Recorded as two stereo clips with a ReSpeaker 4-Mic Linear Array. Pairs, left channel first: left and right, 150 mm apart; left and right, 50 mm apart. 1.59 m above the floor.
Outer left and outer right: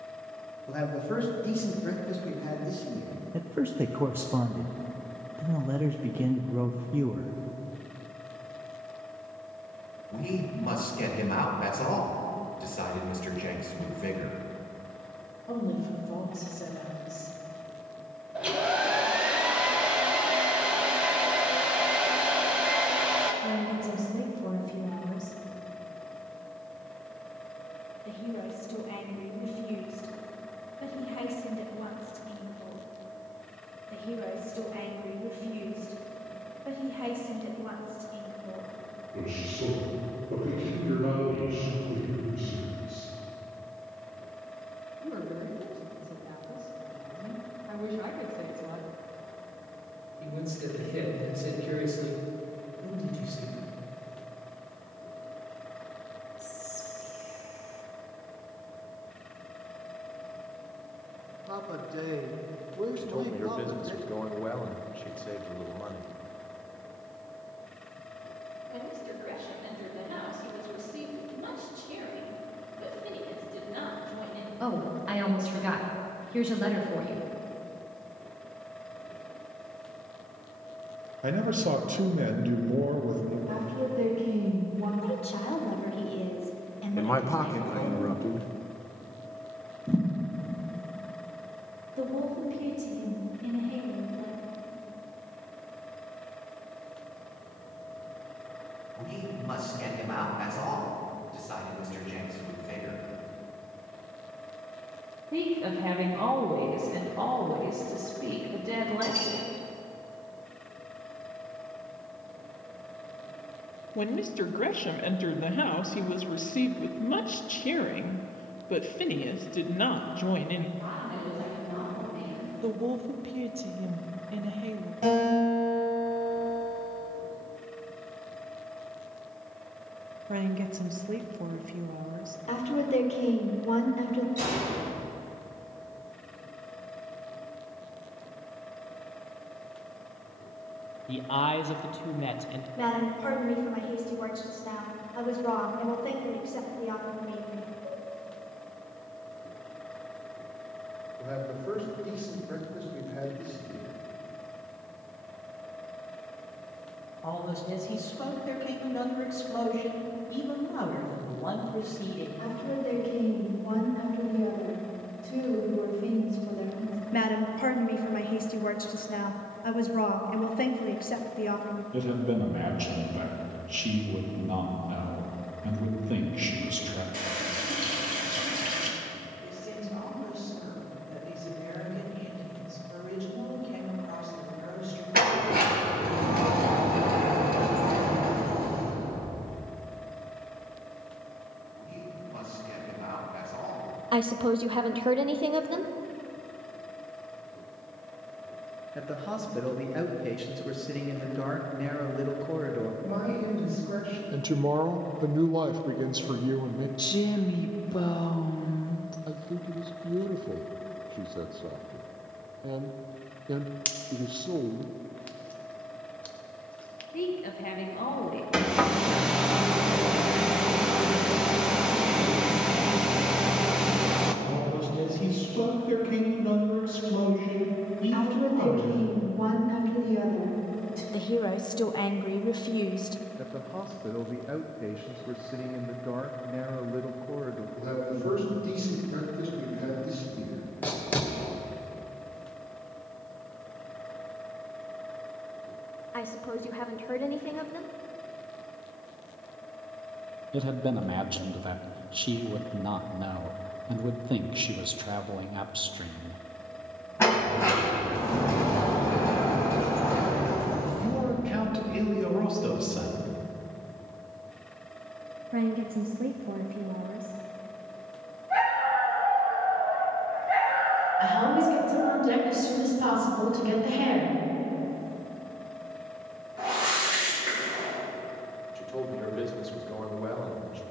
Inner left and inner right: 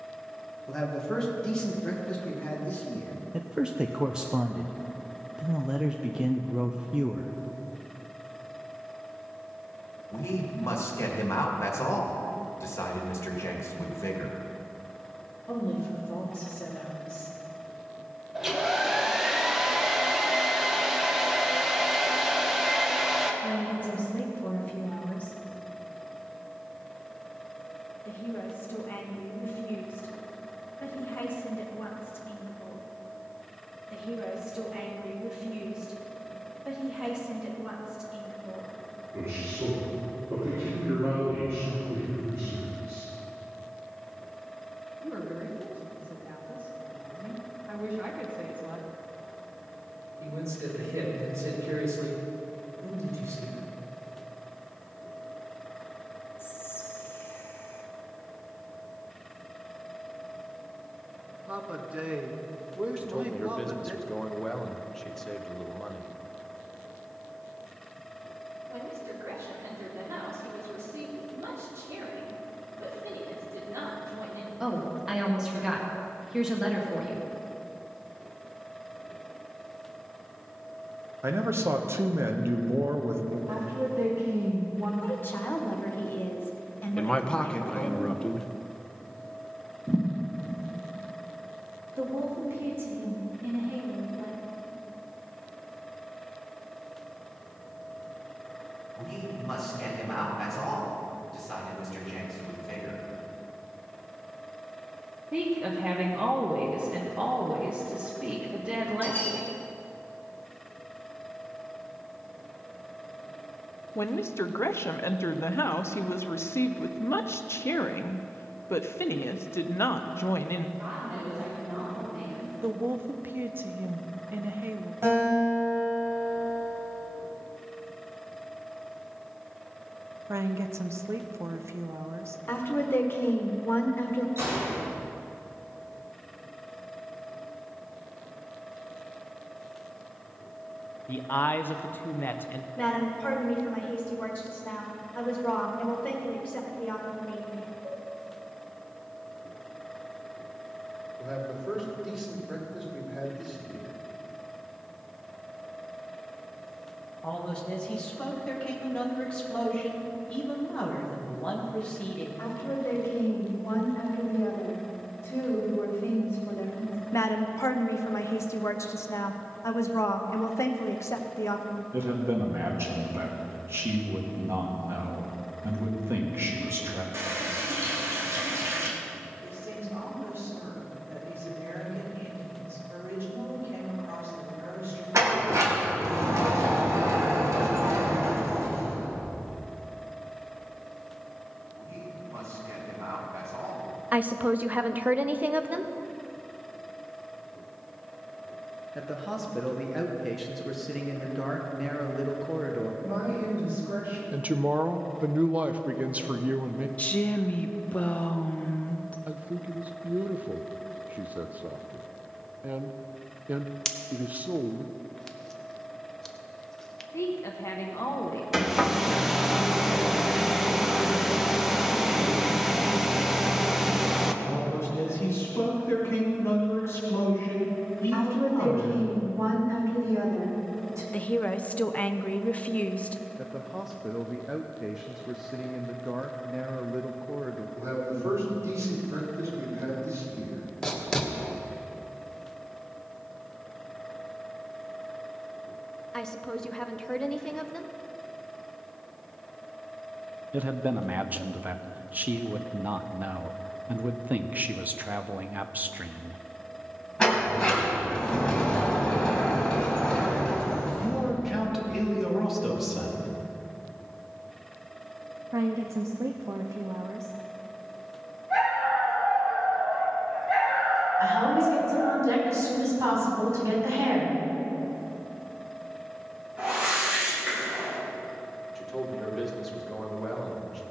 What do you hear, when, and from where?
0.7 s a man speaking: 5° left (ahead or behind), 2 m; by 3.2 s 30° left (ahead or behind), 2.5 m
3.3 s a man speaking: 15° right (ahead or behind), 0.5 m
10.1 s a man speaking: 70° left (ahead or behind), 1.8 m
15.5 s a woman speaking: 25° left (ahead or behind), 3 m
18.4 s a hair dryer: 10° right (ahead or behind), 1.1 m
23.4 s a woman speaking: 30° left (ahead or behind), 2.5 m
28.1 s a woman speaking: 45° left (ahead or behind), 2 m
33.9 s a woman speaking: 15° right (ahead or behind), 3 m
39.1 s a man speaking: 60° right (ahead or behind), 4.5 m
45.0 s a woman speaking: 30° right (ahead or behind), 1.6 m
50.2 s a man speaking: 85° right, 3.5 m
56.4 s whispering: 50° left (ahead or behind), 0.7 m
61.5 s a man speaking: 30° right (ahead or behind), 1.1 m
63.0 s a man speaking: 10° left (ahead or behind), 0.9 m
68.7 s a woman speaking: 65° right (ahead or behind), 3.5 m
74.6 s a woman speaking: 10° right (ahead or behind), 1.6 m
81.2 s a man speaking: 60° right (ahead or behind), 0.9 m
83.5 s a woman speaking: 60° right (ahead or behind), 1.1 m
85.0 s a woman speaking: 45° left (ahead or behind), 1.5 m
87.0 s a man speaking: 20° left (ahead or behind), 0.8 m
89.9 s a thud: 5° right (ahead or behind), 1.2 m
92.0 s a woman speaking: 50° right (ahead or behind), 3 m
99.0 s a man speaking: 5° left (ahead or behind), 4 m
105.3 s a woman speaking: 20° right (ahead or behind), 1.2 m
109.0 s a bell: 45° left (ahead or behind), 2.5 m
114.0 s a woman speaking: 60° left (ahead or behind), 0.6 m
120.8 s a woman speaking: 55° right (ahead or behind), 4.5 m
122.6 s a woman speaking: 45° right (ahead or behind), 0.7 m
125.0 s a guitar: 60° right (ahead or behind), 3 m
130.3 s a woman speaking: 60° right (ahead or behind), 0.6 m
132.5 s a woman speaking: 50° left (ahead or behind), 1.3 m
134.4 s a gunshot: 60° right (ahead or behind), 4 m
141.1 s a man speaking: 45° left (ahead or behind), 0.6 m
142.8 s a woman speaking: 25° left (ahead or behind), 1.6 m
147.8 s dishes clattering: 60° right (ahead or behind), 4.5 m
151.2 s a man speaking: 5° right (ahead or behind), 2 m
157.2 s a man speaking: 20° left (ahead or behind), 2 m
162.4 s a woman speaking: 50° left (ahead or behind), 3.5 m
167.1 s a woman speaking: 75° left (ahead or behind), 0.8 m
171.9 s a man speaking: 55° right (ahead or behind), 1.8 m
177.1 s a running tap: 65° right (ahead or behind), 1.9 m
179.4 s a woman speaking: 50° right (ahead or behind), 4 m
185.1 s a sliding door: 85° right, 1.9 m
191.8 s a man speaking: 75° right (ahead or behind), 3.5 m
194.1 s a woman speaking: 35° right (ahead or behind), 0.6 m
198.9 s a man speaking: centre (ahead or behind), 1.0 m
203.0 s a woman speaking: 45° right (ahead or behind), 5 m
204.3 s a woman speaking: 30° right (ahead or behind), 0.5 m
207.0 s a woman speaking: 30° left (ahead or behind), 0.6 m
209.3 s a man speaking: 30° right (ahead or behind), 0.5 m
213.8 s a pop: 10° left (ahead or behind), 0.7 m
217.1 s a woman speaking: 70° left (ahead or behind), 1.1 m
218.5 s a hair dryer: 5° right (ahead or behind), 0.7 m
224.4 s a man speaking: 60° left (ahead or behind), 3 m
228.1 s a woman speaking: 85° right, 3.5 m
231.1 s a woman speaking: 30° left (ahead or behind), 0.6 m
233.4 s a man speaking: 10° right (ahead or behind), 0.6 m
237.8 s a man speaking: 85° right, 3.5 m
240.8 s writing: 10° left (ahead or behind), 1.5 m
246.1 s a woman speaking: 15° left (ahead or behind), 0.6 m
250.5 s a man speaking: 35° right (ahead or behind), 0.5 m
257.2 s a sliding door: 15° left (ahead or behind), 3 m
261.0 s a man speaking: 5° right (ahead or behind), 1.8 m
265.5 s a woman speaking: 75° right (ahead or behind), 0.6 m
268.5 s a dog barking: 10° right (ahead or behind), 3.5 m
271.2 s a woman speaking: 85° right, 4.5 m
276.6 s a whoosh: 30° right (ahead or behind), 4.5 m
278.8 s a man speaking: centre (ahead or behind), 2 m